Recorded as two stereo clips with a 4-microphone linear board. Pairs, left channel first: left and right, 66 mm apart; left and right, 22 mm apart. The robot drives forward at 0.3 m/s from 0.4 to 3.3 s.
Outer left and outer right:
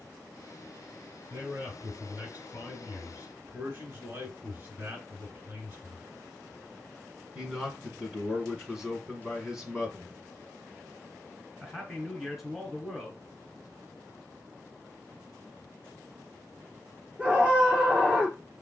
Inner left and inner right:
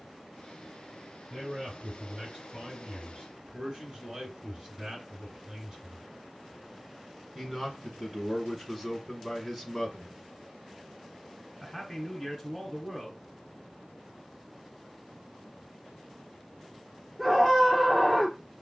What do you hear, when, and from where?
1.3 s a man speaking: 30° right (ahead or behind), 2 m; by 6.0 s 35° right (ahead or behind), 2 m
7.3 s a man speaking: 10° right (ahead or behind), 1.4 m
11.6 s a man speaking: 5° right (ahead or behind), 1.1 m
17.2 s a scream: 25° right (ahead or behind), 2.5 m